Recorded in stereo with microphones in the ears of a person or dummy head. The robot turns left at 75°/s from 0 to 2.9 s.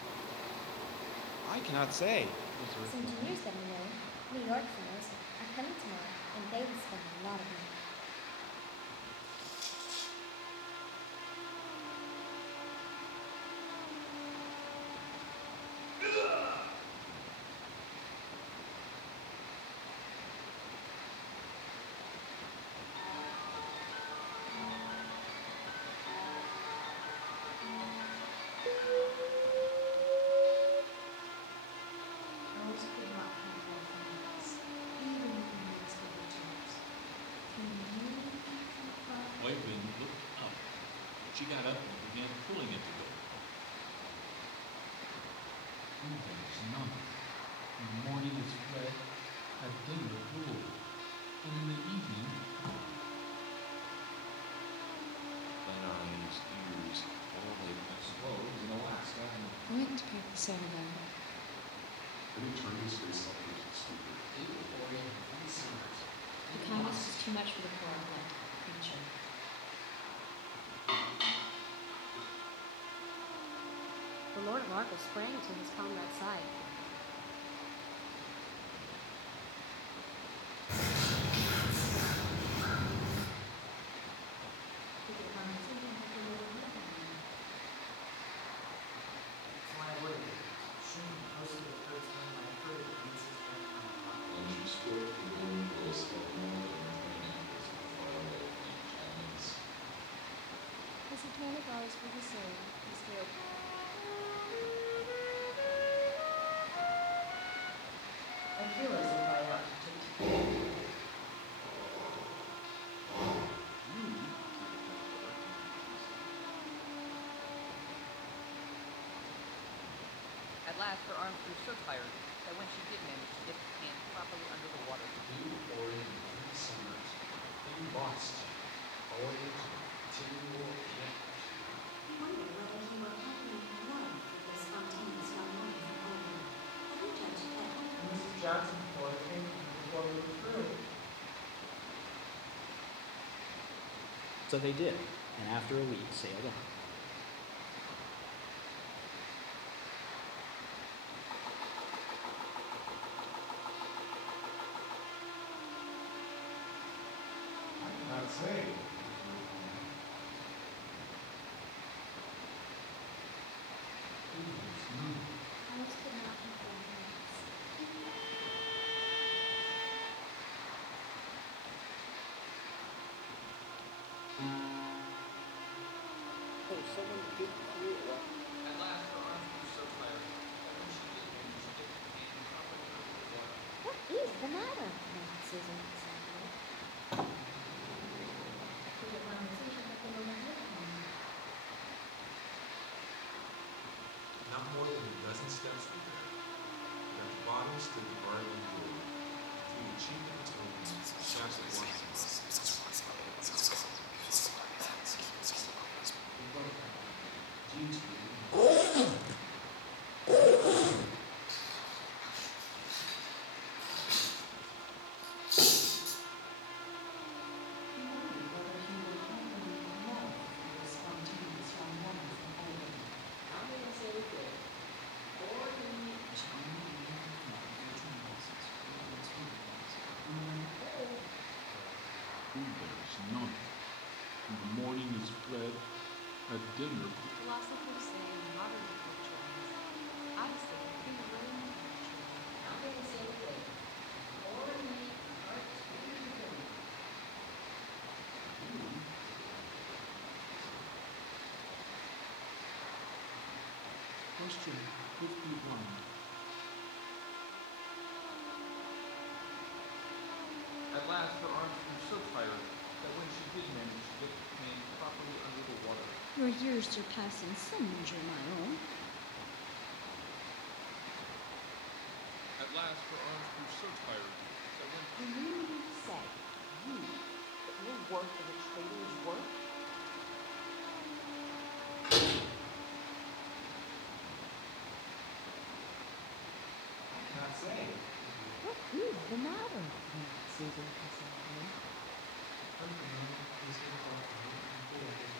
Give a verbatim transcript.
I cannot say. Some news that I know, New York fellows are coming tomorrow, and they will spend a lot of money. Wakeling looked up. She got up and began pulling at the door. There's none. The morning is red, at dinner blue, and in the evening then eyes, ears, all they I suppose in Alaska. I went to pick the ceremony. Then he turned his face up into the speaker. David Boy, three summers. The kindness is too much for the poor black creature. The Lord of Arkell sprang to his comrade's side. The satanic eyes were the same. He stared. I feel as if I ought to take to you. At last, her arms grew so tired that when she did manage to get her hand properly under the water, you or in three summers, in Boston, voyage, continual yet. I wondered whether he were happy in love with this spontaneous young woman from Hollywood. I would judge that. Missus Jackson thought it came before we were through. So they did, and after a week sailed on. I cannot say. Alice could not control her hands. Oh, someone did clear one. At last, her arms grew so tired that when she did manage to get her hand properly under the water. What is the matter? asked Susan sadly. The conversation that they were having. Not more than a dozen steps from there. At the bottom stood the garden door. Through the chink of its openings, shafts of light. There's none. And the morning is red at dinner. Philosophers say modern culture is obviously in the room culture. How they say it, or make art beautiful. Question fifty-one. At last, her arms grew so tired that when she did manage to get her hand properly under the water. Your years surpass in some measure my own. At last, her arms grew so tired that when... Do you mean to say, you, that your work is a traitor's work? I cannot say. What is the matter? Susan consoled him.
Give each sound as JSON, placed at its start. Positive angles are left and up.
{"t": 1.4, "sound": "a man speaking", "azimuth_deg": 95, "distance_m": 0.7}
{"t": 2.9, "sound": "a woman speaking", "side_deg": 15, "distance_m": 1.7}
{"t": 9.2, "sound": "crushing", "side_deg": 30, "distance_m": 7.5}
{"t": 16.0, "sound": "a scream", "side_deg": -50, "distance_m": 3.5}
{"t": 22.9, "sound": "a piano", "side_deg": 40, "distance_m": 2.5}
{"t": 28.7, "sound": "an alarm", "side_deg": -40, "distance_m": 0.7}
{"t": 32.5, "sound": "a woman speaking", "side_deg": 80, "distance_m": 3.0}
{"t": 39.4, "sound": "a man speaking", "side_deg": -70, "distance_m": 1.5}
{"t": 46.0, "sound": "a man speaking", "side_deg": -5, "distance_m": 1.8}
{"t": 52.6, "sound": "a drawer", "side_deg": 60, "distance_m": 3.5}
{"t": 55.6, "sound": "a man speaking", "side_deg": 55, "distance_m": 1.3}
{"t": 57.9, "sound": "a man speaking", "side_deg": -30, "distance_m": 1.8}
{"t": 59.7, "sound": "a woman speaking", "side_deg": 50, "distance_m": 1.1}
{"t": 62.3, "sound": "a man speaking", "side_deg": 35, "distance_m": 3.0}
{"t": 64.3, "sound": "a man speaking", "side_deg": 60, "distance_m": 7.0}
{"t": 66.5, "sound": "a woman speaking", "side_deg": 40, "distance_m": 2.5}
{"t": 70.9, "sound": "dishes clattering", "side_deg": 30, "distance_m": 3.0}
{"t": 74.3, "sound": "a woman speaking", "side_deg": -20, "distance_m": 0.7}
{"t": 80.7, "sound": "a bird", "side_deg": 20, "distance_m": 4.5}
{"t": 85.0, "sound": "a woman speaking", "side_deg": 50, "distance_m": 3.0}
{"t": 89.7, "sound": "a man speaking", "side_deg": 70, "distance_m": 5.5}
{"t": 94.2, "sound": "a man speaking", "side_deg": -30, "distance_m": 5.5}
{"t": 101.1, "sound": "a woman speaking", "side_deg": -25, "distance_m": 0.7}
{"t": 103.4, "sound": "a flute", "side_deg": 35, "distance_m": 1.0}
{"t": 108.6, "sound": "a woman speaking", "side_deg": 20, "distance_m": 3.0}
{"t": 110.2, "sound": "breathing", "side_deg": -30, "distance_m": 3.5}
{"t": 113.8, "sound": "a man speaking", "side_deg": 10, "distance_m": 1.2}
{"t": 120.7, "sound": "a man speaking", "side_deg": 10, "distance_m": 0.8}
{"t": 125.2, "sound": "a man speaking", "side_deg": 40, "distance_m": 7.5}
{"t": 132.1, "sound": "a woman speaking", "side_deg": 85, "distance_m": 3.5}
{"t": 137.9, "sound": "a woman speaking", "side_deg": 55, "distance_m": 8.0}
{"t": 144.5, "sound": "a man speaking", "side_deg": 30, "distance_m": 0.7}
{"t": 151.3, "sound": "chopping", "side_deg": 30, "distance_m": 6.0}
{"t": 157.8, "sound": "a man speaking", "side_deg": 50, "distance_m": 6.5}
{"t": 164.3, "sound": "a man speaking", "side_deg": 55, "distance_m": 8.0}
{"t": 165.7, "sound": "a woman speaking", "side_deg": 40, "distance_m": 2.0}
{"t": 168.0, "sound": "a violin", "side_deg": 75, "distance_m": 3.5}
{"t": 174.4, "sound": "a guitar", "side_deg": 50, "distance_m": 4.0}
{"t": 176.7, "sound": "a microwave", "side_deg": 25, "distance_m": 0.6}
{"t": 178.6, "sound": "a man speaking", "side_deg": 90, "distance_m": 3.5}
{"t": 183.8, "sound": "a woman speaking", "side_deg": -5, "distance_m": 0.7}
{"t": 187.1, "sound": "a sliding door", "side_deg": -5, "distance_m": 1.0}
{"t": 189.0, "sound": "a woman speaking", "side_deg": -5, "distance_m": 4.0}
{"t": 194.5, "sound": "a man speaking", "side_deg": -75, "distance_m": 1.6}
{"t": 200.8, "sound": "whispering", "side_deg": 60, "distance_m": 0.6}
{"t": 206.3, "sound": "a man speaking", "side_deg": -15, "distance_m": 5.5}
{"t": 208.5, "sound": "a zipper", "side_deg": 65, "distance_m": 0.8}
{"t": 211.5, "sound": "cutlery clinking", "side_deg": 20, "distance_m": 4.5}
{"t": 218.0, "sound": "a woman speaking", "side_deg": 30, "distance_m": 3.0}
{"t": 223.4, "sound": "a man speaking", "side_deg": 30, "distance_m": 7.0}
{"t": 226.3, "sound": "a man speaking", "side_deg": -65, "distance_m": 2.5}
{"t": 230.8, "sound": "a man speaking", "side_deg": 20, "distance_m": 2.0}
{"t": 232.5, "sound": "a man speaking", "side_deg": -5, "distance_m": 1.0}
{"t": 237.4, "sound": "a woman speaking", "side_deg": 85, "distance_m": 1.4}
{"t": 242.6, "sound": "a man speaking", "side_deg": 50, "distance_m": 7.5}
{"t": 248.5, "sound": "a man speaking", "side_deg": 40, "distance_m": 4.0}
{"t": 254.4, "sound": "a man speaking", "side_deg": -75, "distance_m": 1.2}
{"t": 260.9, "sound": "a man speaking", "side_deg": 70, "distance_m": 1.3}
{"t": 266.4, "sound": "a woman speaking", "side_deg": 55, "distance_m": 0.6}
{"t": 272.6, "sound": "a man speaking", "side_deg": -55, "distance_m": 0.8}
{"t": 275.2, "sound": "a woman speaking", "side_deg": 0, "distance_m": 0.8}
{"t": 282.0, "sound": "a door slam", "side_deg": 40, "distance_m": 6.5}
{"t": 287.1, "sound": "a man speaking", "side_deg": 40, "distance_m": 4.5}
{"t": 288.6, "sound": "a woman speaking", "side_deg": 15, "distance_m": 0.6}
{"t": 292.8, "sound": "a man speaking", "side_deg": 85, "distance_m": 2.5}